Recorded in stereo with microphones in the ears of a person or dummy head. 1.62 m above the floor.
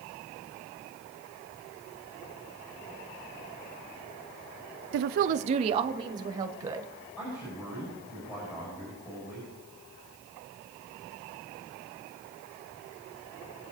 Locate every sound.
4.9 s a woman speaking: 60° right (ahead or behind), 0.5 m; by 6.9 s 20° right (ahead or behind), 1.8 m
7.2 s a man speaking: 25° left (ahead or behind), 7.5 m